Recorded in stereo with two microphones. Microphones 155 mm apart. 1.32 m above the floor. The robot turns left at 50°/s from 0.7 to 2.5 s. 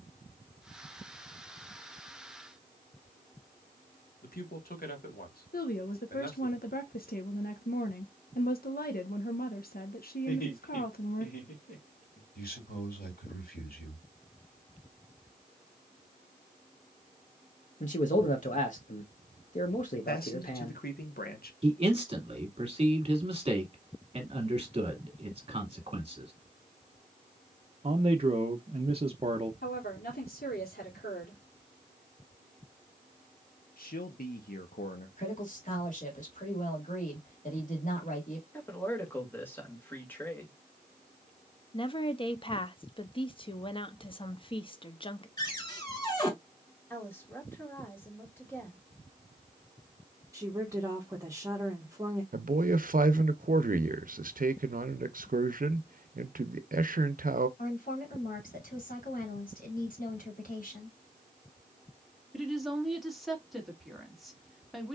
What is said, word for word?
The pupil took it up at once. Sylvia was the first one at the breakfast table the next morning, and was delighted when her mother said that she and Missus Carleton were... Do you suppose I could refuse you? And she was old enough to ask them. They were mostly about Peter Pan. To the creeping branch. He instantly perceived his mistake and understood its consequences. On they drove, and Missus Bartle... However, nothing serious had occurred. She'll be here, Coroner. Critical scholarship is pretty well agreed that he did not write the capital article this on free trade. Never a day passed, but these two went out to some feast or junket. Alice rubbed her eyes and looked again. She ripped it off with a shudder and flung it. A boy of five and a quarter years is taken on an excursion into the Escher and Tau. Our informant remarks that to a psychoanalyst it needs no interpretation. But it is only a deceptive appearance, by which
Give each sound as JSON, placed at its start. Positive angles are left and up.
{"t": 4.2, "sound": "a man speaking", "side_deg": 75, "distance_m": 1.6}
{"t": 5.5, "sound": "a woman speaking", "side_deg": 75, "distance_m": 1.0}
{"t": 10.3, "sound": "laughter", "side_deg": 80, "distance_m": 3.0}
{"t": 12.3, "sound": "a man speaking", "side_deg": 75, "distance_m": 3.5}
{"t": 17.8, "sound": "a man speaking", "side_deg": 55, "distance_m": 1.1}
{"t": 20.1, "sound": "a man speaking", "side_deg": 80, "distance_m": 1.1}
{"t": 21.6, "sound": "a man speaking", "side_deg": -40, "distance_m": 2.0}
{"t": 27.8, "sound": "a man speaking", "side_deg": -40, "distance_m": 0.7}
{"t": 29.6, "sound": "a woman speaking", "side_deg": 85, "distance_m": 3.0}
{"t": 33.8, "sound": "a man speaking", "side_deg": 75, "distance_m": 0.8}
{"t": 35.2, "sound": "a woman speaking", "side_deg": 55, "distance_m": 2.0}
{"t": 38.5, "sound": "a man speaking", "side_deg": 15, "distance_m": 2.0}
{"t": 41.7, "sound": "a woman speaking", "side_deg": 35, "distance_m": 0.7}
{"t": 45.4, "sound": "a cupboard door", "side_deg": 25, "distance_m": 3.0}
{"t": 46.9, "sound": "a woman speaking", "side_deg": 15, "distance_m": 2.5}
{"t": 50.3, "sound": "a woman speaking", "side_deg": -20, "distance_m": 1.4}
{"t": 52.3, "sound": "a man speaking", "side_deg": -65, "distance_m": 0.6}
{"t": 57.6, "sound": "a woman speaking", "side_deg": 65, "distance_m": 3.0}
{"t": 62.3, "sound": "a woman speaking", "side_deg": 0, "distance_m": 1.9}